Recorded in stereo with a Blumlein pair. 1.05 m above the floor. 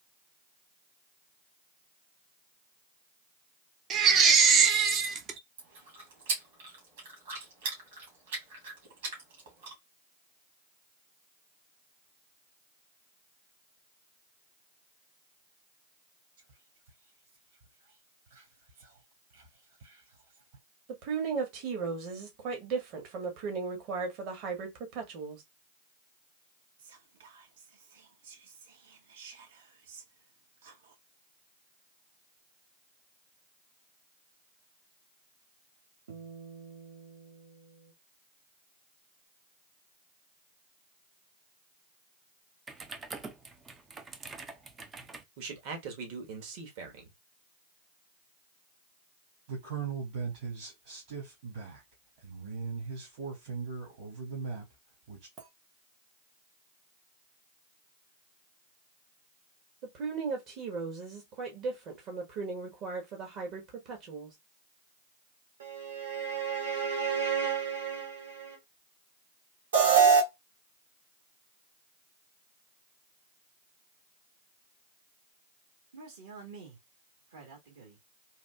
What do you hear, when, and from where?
3.9 s a baby crying: 25° right, 0.7 m
5.6 s chewing: 55° right, 2.5 m
16.4 s whispering: 55° right, 2 m
20.9 s a woman speaking: 40° right, 1.3 m
26.8 s whispering: 60° right, 1.1 m
36.1 s a guitar: 65° right, 1.4 m
42.7 s typing on a keyboard: 15° right, 0.6 m
45.4 s a man speaking: 45° right, 1.3 m
49.5 s a man speaking: 50° right, 2 m
55.4 s a clink: 25° right, 1.2 m
59.8 s a woman speaking: 40° right, 1.1 m
65.6 s a violin: 60° right, 1.8 m
69.7 s an alarm: 70° right, 2 m
75.9 s a man speaking: 60° right, 1.6 m